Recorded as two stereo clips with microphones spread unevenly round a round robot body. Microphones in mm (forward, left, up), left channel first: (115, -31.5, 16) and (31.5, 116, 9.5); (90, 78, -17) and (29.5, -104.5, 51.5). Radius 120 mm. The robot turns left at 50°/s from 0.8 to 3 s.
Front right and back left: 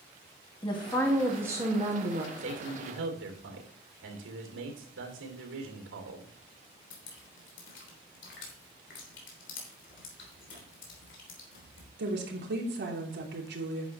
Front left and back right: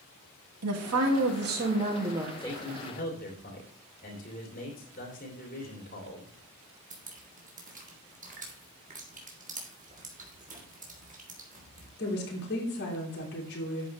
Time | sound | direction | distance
0.6 | a woman speaking | 130° right | 1.7 m
2.4 | a man speaking | 155° left | 2.5 m
6.9 | dripping | 55° right | 3.5 m
12.0 | a woman speaking | 105° left | 3 m